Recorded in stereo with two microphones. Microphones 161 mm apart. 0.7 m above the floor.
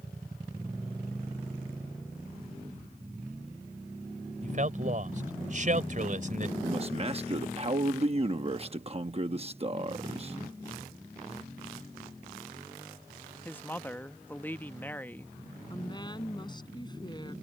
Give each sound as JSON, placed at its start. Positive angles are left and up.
{"t": 4.4, "sound": "a man speaking", "side_deg": -55}
{"t": 6.6, "sound": "a man speaking", "side_deg": -40}
{"t": 13.4, "sound": "a woman speaking", "side_deg": 10}
{"t": 15.7, "sound": "a woman speaking", "side_deg": 25}